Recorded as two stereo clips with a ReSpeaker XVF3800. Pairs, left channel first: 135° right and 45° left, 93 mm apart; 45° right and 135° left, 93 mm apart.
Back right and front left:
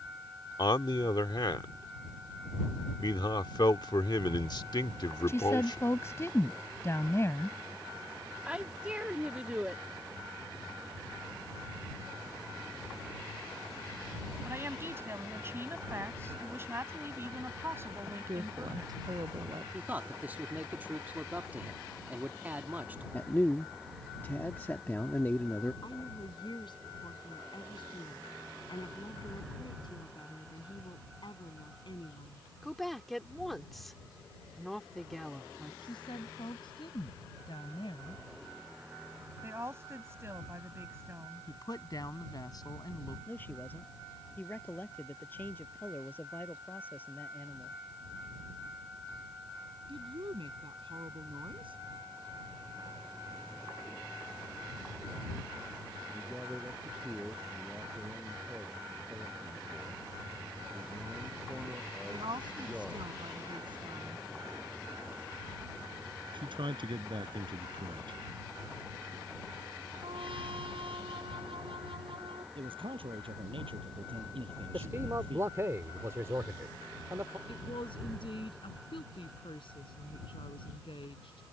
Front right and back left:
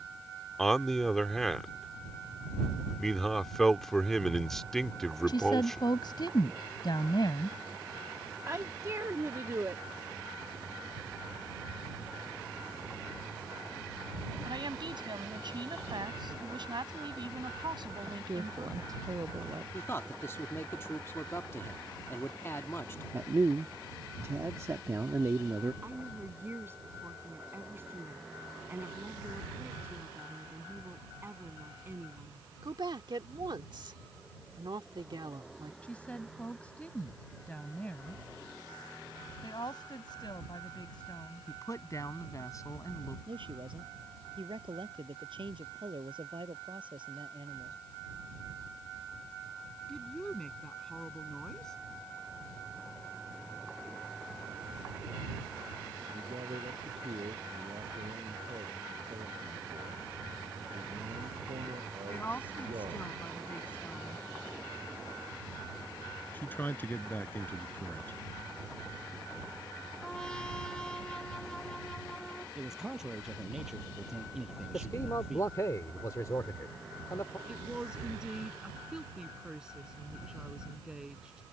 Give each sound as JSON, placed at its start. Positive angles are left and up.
{"t": 0.6, "sound": "a man speaking", "azimuth_deg": -130}
{"t": 5.3, "sound": "a woman speaking", "azimuth_deg": -75}
{"t": 8.4, "sound": "a woman speaking", "azimuth_deg": 110}
{"t": 14.4, "sound": "a woman speaking", "azimuth_deg": 105}
{"t": 18.1, "sound": "a woman speaking", "azimuth_deg": 90}
{"t": 19.7, "sound": "a man speaking", "azimuth_deg": -10}
{"t": 23.1, "sound": "a man speaking", "azimuth_deg": 170}
{"t": 25.8, "sound": "a woman speaking", "azimuth_deg": -160}
{"t": 32.6, "sound": "a woman speaking", "azimuth_deg": 135}
{"t": 35.8, "sound": "a woman speaking", "azimuth_deg": -120}
{"t": 39.4, "sound": "a woman speaking", "azimuth_deg": -15}
{"t": 41.5, "sound": "a woman speaking", "azimuth_deg": -95}
{"t": 43.3, "sound": "a man speaking", "azimuth_deg": 160}
{"t": 49.9, "sound": "a woman speaking", "azimuth_deg": 40}
{"t": 56.1, "sound": "a man speaking", "azimuth_deg": 130}
{"t": 62.1, "sound": "a woman speaking", "azimuth_deg": 20}
{"t": 66.3, "sound": "a man speaking", "azimuth_deg": 25}
{"t": 70.0, "sound": "a trumpet", "azimuth_deg": 35}
{"t": 72.5, "sound": "a man speaking", "azimuth_deg": 50}
{"t": 74.7, "sound": "a man speaking", "azimuth_deg": -5}
{"t": 77.5, "sound": "a woman speaking", "azimuth_deg": -145}